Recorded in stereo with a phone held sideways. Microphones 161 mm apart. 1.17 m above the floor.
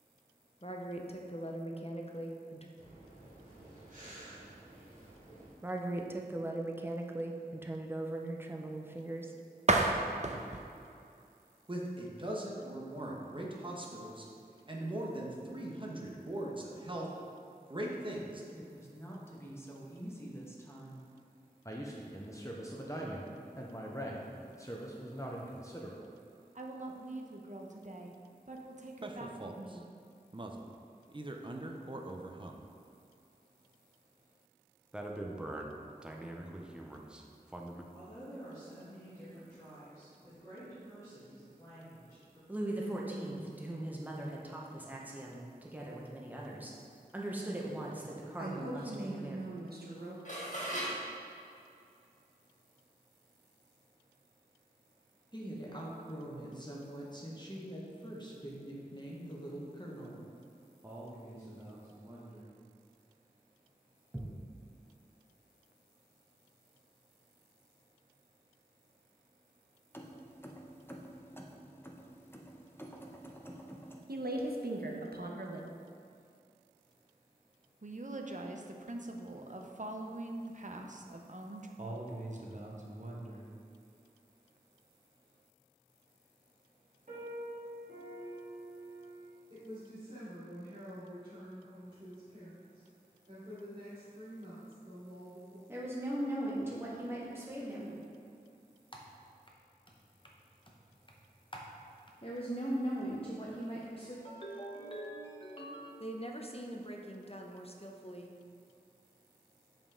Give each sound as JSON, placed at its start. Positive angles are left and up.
{"t": 0.6, "sound": "a woman speaking", "side_deg": 40, "distance_m": 0.7}
{"t": 2.8, "sound": "breathing", "side_deg": -55, "distance_m": 1.9}
{"t": 5.6, "sound": "a woman speaking", "side_deg": -15, "distance_m": 0.5}
{"t": 9.7, "sound": "a door slam", "side_deg": -45, "distance_m": 0.5}
{"t": 11.7, "sound": "a man speaking", "side_deg": -30, "distance_m": 0.9}
{"t": 18.5, "sound": "a woman speaking", "side_deg": 15, "distance_m": 1.0}
{"t": 21.6, "sound": "a man speaking", "side_deg": 20, "distance_m": 0.6}
{"t": 26.6, "sound": "a woman speaking", "side_deg": -50, "distance_m": 0.6}
{"t": 29.0, "sound": "a man speaking", "side_deg": -30, "distance_m": 0.5}
{"t": 34.9, "sound": "a man speaking", "side_deg": -5, "distance_m": 0.6}
{"t": 37.9, "sound": "a woman speaking", "side_deg": 20, "distance_m": 2.5}
{"t": 42.5, "sound": "a woman speaking", "side_deg": -10, "distance_m": 1.0}
{"t": 48.4, "sound": "a woman speaking", "side_deg": -75, "distance_m": 1.3}
{"t": 50.2, "sound": "dishes clattering", "side_deg": 50, "distance_m": 1.2}
{"t": 55.3, "sound": "a woman speaking", "side_deg": 25, "distance_m": 1.2}
{"t": 60.8, "sound": "a man speaking", "side_deg": -15, "distance_m": 0.9}
{"t": 64.1, "sound": "a thud", "side_deg": 0, "distance_m": 1.1}
{"t": 69.9, "sound": "keys jangling", "side_deg": 15, "distance_m": 0.6}
{"t": 74.1, "sound": "a woman speaking", "side_deg": -70, "distance_m": 0.8}
{"t": 77.8, "sound": "a woman speaking", "side_deg": -50, "distance_m": 0.6}
{"t": 81.8, "sound": "a man speaking", "side_deg": -50, "distance_m": 0.9}
{"t": 87.1, "sound": "a piano", "side_deg": -50, "distance_m": 1.9}
{"t": 89.5, "sound": "a woman speaking", "side_deg": -45, "distance_m": 2.0}
{"t": 95.7, "sound": "a woman speaking", "side_deg": -15, "distance_m": 1.6}
{"t": 98.9, "sound": "typing on a keyboard", "side_deg": 30, "distance_m": 0.7}
{"t": 102.2, "sound": "a woman speaking", "side_deg": 35, "distance_m": 0.7}
{"t": 104.2, "sound": "a ringtone", "side_deg": 35, "distance_m": 0.9}
{"t": 106.0, "sound": "a woman speaking", "side_deg": 40, "distance_m": 0.5}